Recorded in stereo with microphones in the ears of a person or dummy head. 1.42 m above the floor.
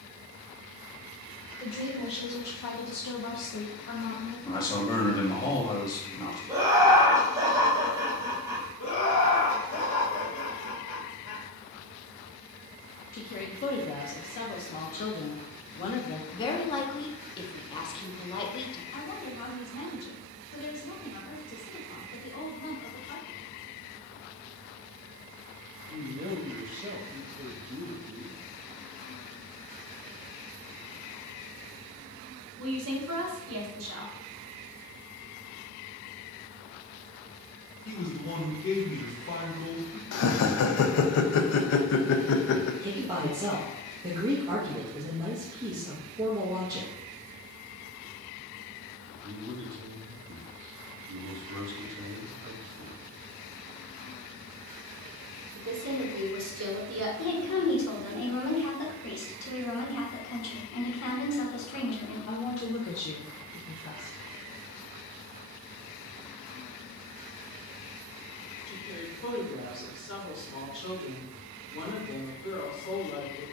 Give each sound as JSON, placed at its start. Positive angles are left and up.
{"t": 1.6, "sound": "a woman speaking", "side_deg": 30, "distance_m": 0.9}
{"t": 4.4, "sound": "a man speaking", "side_deg": 25, "distance_m": 1.2}
{"t": 6.5, "sound": "laughter", "side_deg": -15, "distance_m": 1.5}
{"t": 8.8, "sound": "laughter", "side_deg": 75, "distance_m": 1.5}
{"t": 13.1, "sound": "a woman speaking", "side_deg": 45, "distance_m": 0.6}
{"t": 16.3, "sound": "a woman speaking", "side_deg": 25, "distance_m": 0.8}
{"t": 18.9, "sound": "a woman speaking", "side_deg": 50, "distance_m": 1.2}
{"t": 25.9, "sound": "a man speaking", "side_deg": -40, "distance_m": 0.8}
{"t": 32.6, "sound": "a woman speaking", "side_deg": -75, "distance_m": 1.2}
{"t": 37.9, "sound": "a man speaking", "side_deg": 65, "distance_m": 1.3}
{"t": 40.1, "sound": "laughter", "side_deg": 70, "distance_m": 0.6}
{"t": 42.8, "sound": "a man speaking", "side_deg": -20, "distance_m": 1.0}
{"t": 49.1, "sound": "a man speaking", "side_deg": -65, "distance_m": 1.0}
{"t": 55.5, "sound": "a woman speaking", "side_deg": -80, "distance_m": 1.7}
{"t": 57.2, "sound": "a woman speaking", "side_deg": 80, "distance_m": 1.7}
{"t": 62.3, "sound": "a woman speaking", "side_deg": 70, "distance_m": 0.9}
{"t": 68.7, "sound": "a woman speaking", "side_deg": 85, "distance_m": 2.0}